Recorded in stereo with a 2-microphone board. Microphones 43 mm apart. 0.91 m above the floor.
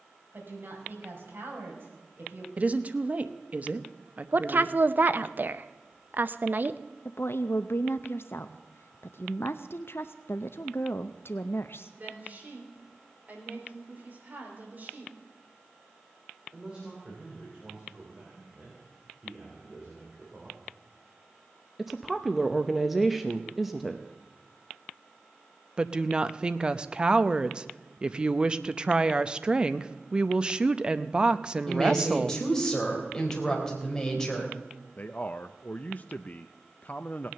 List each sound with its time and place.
0.3 s a woman speaking: 55° right (ahead or behind), 5 m
2.6 s a woman speaking: 35° right (ahead or behind), 0.9 m
4.3 s a woman speaking: 45° right (ahead or behind), 0.6 m
7.0 s a woman speaking: 60° left (ahead or behind), 0.5 m
12.0 s a woman speaking: 45° right (ahead or behind), 4 m
16.5 s a man speaking: 25° right (ahead or behind), 4 m
21.8 s a woman speaking: 5° right (ahead or behind), 0.7 m
25.8 s a woman speaking: 25° right (ahead or behind), 0.6 m
31.7 s a woman speaking: 15° left (ahead or behind), 4 m
35.0 s a man speaking: 35° left (ahead or behind), 0.5 m